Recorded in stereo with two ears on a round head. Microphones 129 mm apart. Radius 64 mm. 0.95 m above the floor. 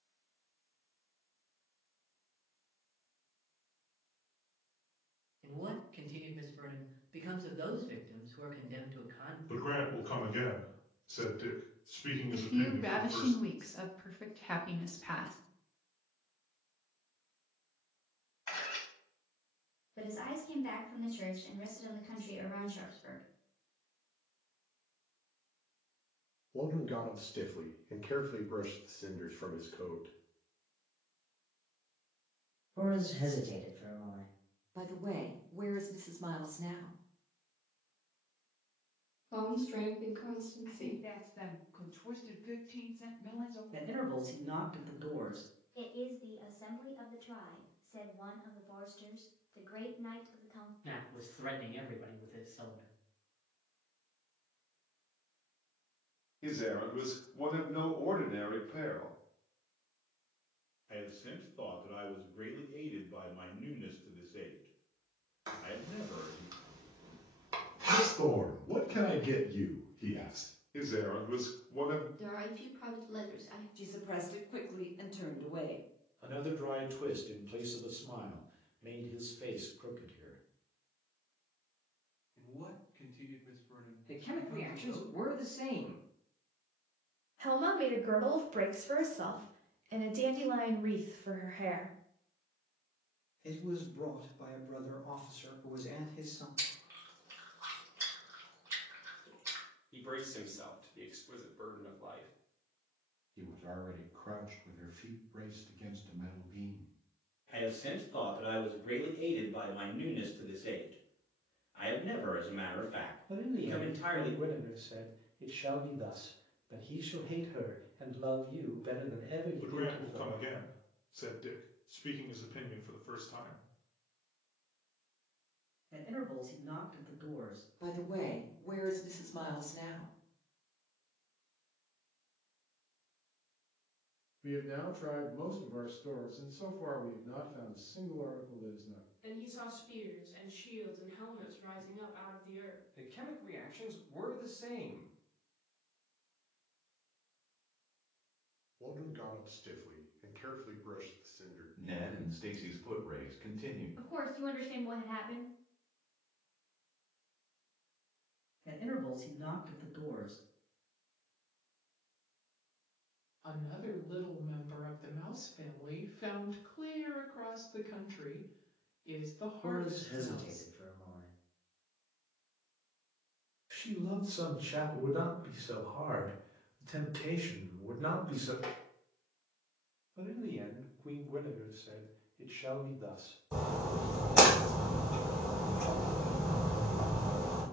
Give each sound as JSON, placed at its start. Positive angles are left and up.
{"t": 5.4, "sound": "a man speaking", "side_deg": -60, "distance_m": 0.7}
{"t": 9.5, "sound": "a man speaking", "side_deg": 50, "distance_m": 1.1}
{"t": 12.3, "sound": "a woman speaking", "side_deg": 5, "distance_m": 0.5}
{"t": 18.5, "sound": "a camera shutter", "side_deg": 30, "distance_m": 1.3}
{"t": 20.0, "sound": "a woman speaking", "side_deg": 65, "distance_m": 0.9}
{"t": 26.5, "sound": "a man speaking", "side_deg": 45, "distance_m": 0.6}
{"t": 32.8, "sound": "a man speaking", "side_deg": -20, "distance_m": 1.2}
{"t": 34.8, "sound": "a woman speaking", "side_deg": -20, "distance_m": 0.5}
{"t": 39.3, "sound": "a woman speaking", "side_deg": 20, "distance_m": 1.3}
{"t": 40.6, "sound": "a woman speaking", "side_deg": 15, "distance_m": 0.7}
{"t": 43.7, "sound": "a man speaking", "side_deg": -40, "distance_m": 0.6}
{"t": 45.8, "sound": "a woman speaking", "side_deg": 20, "distance_m": 0.8}
{"t": 50.8, "sound": "a man speaking", "side_deg": 60, "distance_m": 1.4}
{"t": 56.4, "sound": "a man speaking", "side_deg": 30, "distance_m": 0.9}
{"t": 60.9, "sound": "a man speaking", "side_deg": 25, "distance_m": 1.4}
{"t": 65.5, "sound": "writing", "side_deg": -25, "distance_m": 0.5}
{"t": 67.9, "sound": "a man speaking", "side_deg": 25, "distance_m": 0.9}
{"t": 70.7, "sound": "a man speaking", "side_deg": 55, "distance_m": 1.1}
{"t": 72.2, "sound": "a woman speaking", "side_deg": 5, "distance_m": 0.9}
{"t": 73.8, "sound": "a woman speaking", "side_deg": 35, "distance_m": 0.5}
{"t": 76.2, "sound": "a man speaking", "side_deg": -15, "distance_m": 0.7}
{"t": 82.4, "sound": "a man speaking", "side_deg": 20, "distance_m": 0.7}
{"t": 84.1, "sound": "a man speaking", "side_deg": 45, "distance_m": 1.3}
{"t": 87.4, "sound": "a woman speaking", "side_deg": -50, "distance_m": 0.5}
{"t": 93.4, "sound": "a man speaking", "side_deg": 55, "distance_m": 0.9}
{"t": 96.6, "sound": "chewing", "side_deg": -15, "distance_m": 0.9}
{"t": 99.9, "sound": "a man speaking", "side_deg": -10, "distance_m": 0.7}
{"t": 103.4, "sound": "a man speaking", "side_deg": -30, "distance_m": 0.5}
{"t": 107.5, "sound": "a man speaking", "side_deg": 45, "distance_m": 1.2}
{"t": 113.3, "sound": "a man speaking", "side_deg": -35, "distance_m": 0.6}
{"t": 119.6, "sound": "a man speaking", "side_deg": 30, "distance_m": 0.6}
{"t": 125.9, "sound": "a man speaking", "side_deg": -15, "distance_m": 0.9}
{"t": 127.8, "sound": "a woman speaking", "side_deg": 20, "distance_m": 0.8}
{"t": 134.4, "sound": "a man speaking", "side_deg": 20, "distance_m": 1.4}
{"t": 139.2, "sound": "a woman speaking", "side_deg": 50, "distance_m": 1.3}
{"t": 143.0, "sound": "a man speaking", "side_deg": 5, "distance_m": 1.0}
{"t": 148.8, "sound": "a man speaking", "side_deg": -15, "distance_m": 0.6}
{"t": 151.8, "sound": "a man speaking", "side_deg": -10, "distance_m": 0.6}
{"t": 154.0, "sound": "a woman speaking", "side_deg": 10, "distance_m": 0.9}
{"t": 158.7, "sound": "a man speaking", "side_deg": 40, "distance_m": 1.2}
{"t": 163.4, "sound": "a woman speaking", "side_deg": 25, "distance_m": 0.9}
{"t": 169.6, "sound": "a man speaking", "side_deg": 10, "distance_m": 0.5}
{"t": 173.7, "sound": "a man speaking", "side_deg": -25, "distance_m": 1.0}
{"t": 178.6, "sound": "tapping", "side_deg": 0, "distance_m": 0.8}
{"t": 180.2, "sound": "a man speaking", "side_deg": -15, "distance_m": 0.7}
{"t": 183.5, "sound": "a splash", "side_deg": 0, "distance_m": 1.0}